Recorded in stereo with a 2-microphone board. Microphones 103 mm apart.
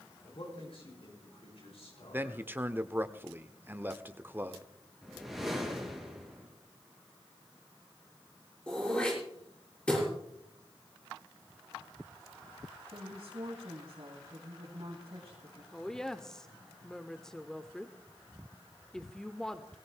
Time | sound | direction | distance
0.2 | a man speaking | 65° left (ahead or behind) | 7.5 m
2.1 | a man speaking | 20° right (ahead or behind) | 0.8 m
5.0 | a whoosh | centre (ahead or behind) | 4 m
8.7 | throat clearing | 10° left (ahead or behind) | 7 m
12.9 | a woman speaking | 50° right (ahead or behind) | 3.5 m
15.7 | a woman speaking | 5° left (ahead or behind) | 0.7 m